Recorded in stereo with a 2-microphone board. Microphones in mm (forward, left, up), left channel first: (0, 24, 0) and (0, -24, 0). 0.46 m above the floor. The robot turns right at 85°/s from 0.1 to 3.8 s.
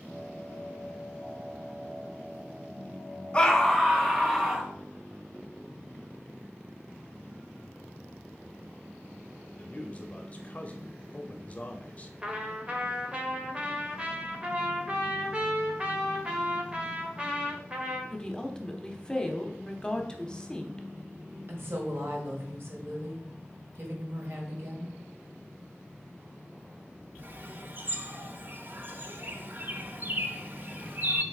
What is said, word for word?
About his cousin opened his eyes. But he ultimately failed in regard to his seat. And so will I love you, said Lily, giving him her hand again.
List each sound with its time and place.
3.3 s a scream: 150° left, 1.7 m; by 4.7 s 170° right, 1.7 m
9.6 s a man speaking: 30° left (ahead or behind), 0.9 m
12.2 s a trumpet: 20° right (ahead or behind), 1.4 m
18.1 s a woman speaking: 15° left (ahead or behind), 0.9 m
21.5 s a woman speaking: 55° right (ahead or behind), 2.0 m
27.2 s a bird: 40° right (ahead or behind), 0.7 m